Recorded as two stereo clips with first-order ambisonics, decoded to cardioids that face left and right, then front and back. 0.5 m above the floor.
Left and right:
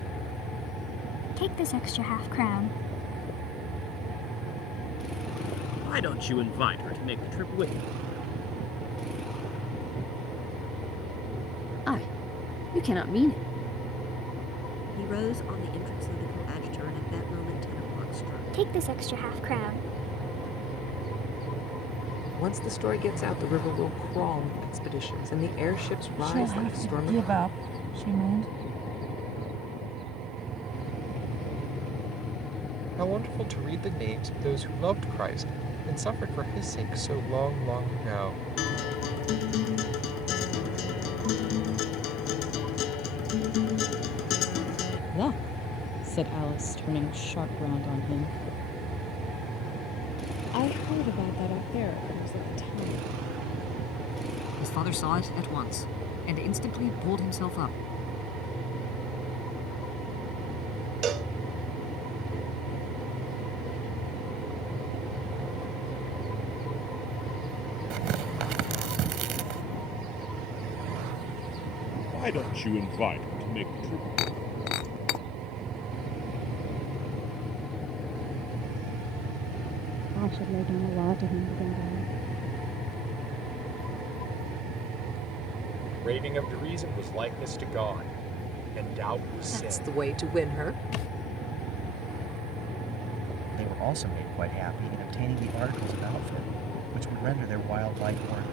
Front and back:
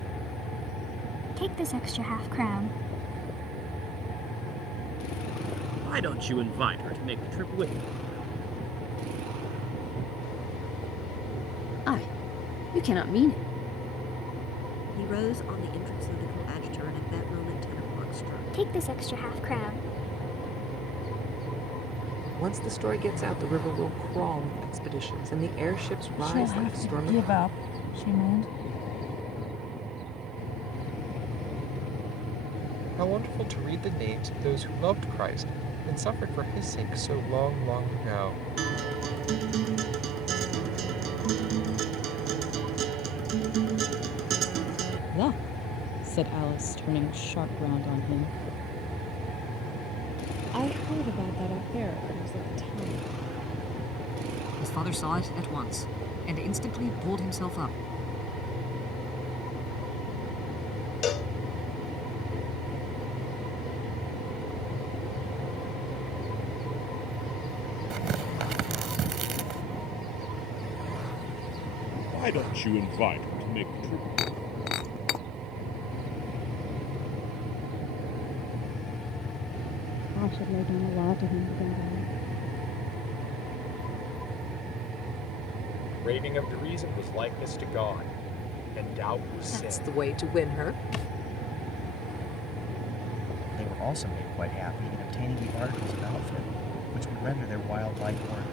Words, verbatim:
Take this extra half crown. Why don't you invite her to make the trip with you? Aye, you cannot mean it. He rose on the entrance of the coadjutor, and at that moment ten o'clock struck. Take this extra half crown. Once the story gets out, the river will crawl with expeditions, and the airships rise She'll like a storm of... give up, she moaned. How wonderful to read the names of those who loved Christ and suffered for his sake so long, long ago. Look, said Alice, turning sharp round on him. I heard about that affair. It was at the time. His father saw it at once, and instantly pulled himself up. Why don't you invite her to make the trip? I should lay down the law to him again. Craving of reason was likeness to God, and doubt was sin. That's the way to win her. They were also made quite happy in obtaining the articles of outfit, which would render their wild life more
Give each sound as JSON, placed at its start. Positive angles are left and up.
{"t": 1.4, "sound": "a woman speaking", "azimuth_deg": 100}
{"t": 5.8, "sound": "a man speaking", "azimuth_deg": 120}
{"t": 11.9, "sound": "a woman speaking", "azimuth_deg": 15}
{"t": 15.0, "sound": "a woman speaking", "azimuth_deg": 35}
{"t": 18.5, "sound": "a woman speaking", "azimuth_deg": -75}
{"t": 22.4, "sound": "a woman speaking", "azimuth_deg": 115}
{"t": 26.1, "sound": "a woman speaking", "azimuth_deg": -25}
{"t": 33.0, "sound": "a man speaking", "azimuth_deg": -155}
{"t": 38.6, "sound": "a guitar", "azimuth_deg": 130}
{"t": 45.1, "sound": "a woman speaking", "azimuth_deg": 25}
{"t": 50.5, "sound": "a woman speaking", "azimuth_deg": 95}
{"t": 54.6, "sound": "a man speaking", "azimuth_deg": 85}
{"t": 61.0, "sound": "a cowbell", "azimuth_deg": -35}
{"t": 67.9, "sound": "tearing paper", "azimuth_deg": -130}
{"t": 72.1, "sound": "a man speaking", "azimuth_deg": 25}
{"t": 74.2, "sound": "breaking glass", "azimuth_deg": 50}
{"t": 80.1, "sound": "a woman speaking", "azimuth_deg": -35}
{"t": 86.0, "sound": "a man speaking", "azimuth_deg": -25}
{"t": 89.5, "sound": "a woman speaking", "azimuth_deg": -20}
{"t": 90.9, "sound": "a thud", "azimuth_deg": 55}
{"t": 93.5, "sound": "a man speaking", "azimuth_deg": -75}